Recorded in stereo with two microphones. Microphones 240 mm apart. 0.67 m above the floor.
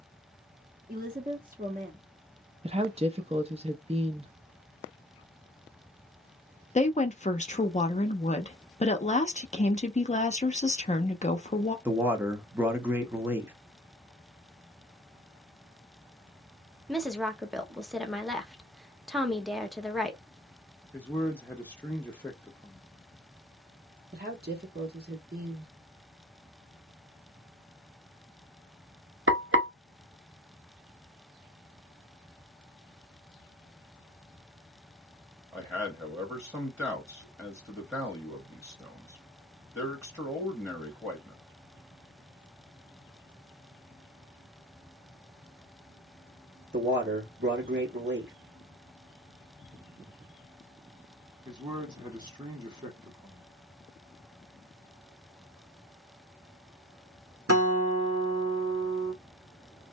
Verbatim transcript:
Elizabeth's romance. But how difficult it had been. They went first for water and wood, but at last it came to be Lazarus' turn to go for water. The water brought a great relief. Missus Rockerbilt will sit at my left, Tommy Dare to the right. His words had a strange effect upon me. But how difficult it had been. I had, however, some doubts as to the value of these stones. They're extraordinary, quite now. The water brought a great relief. His words had a strange effect upon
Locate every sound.
0.9 s a woman speaking: 35° right (ahead or behind), 0.8 m
2.6 s a woman speaking: 25° right (ahead or behind), 0.5 m
6.8 s a woman speaking: 30° left (ahead or behind), 0.6 m
11.8 s a man speaking: 10° right (ahead or behind), 0.7 m
16.9 s a woman speaking: centre (ahead or behind), 0.8 m
20.9 s a man speaking: 10° left (ahead or behind), 0.6 m
24.1 s a woman speaking: 40° right (ahead or behind), 1.4 m
29.3 s frying: 60° right (ahead or behind), 1.0 m
35.5 s a man speaking: 5° right (ahead or behind), 1.2 m
46.7 s a man speaking: 50° right (ahead or behind), 1.4 m
51.5 s a man speaking: 15° right (ahead or behind), 1.4 m
57.5 s a guitar: 80° right, 1.0 m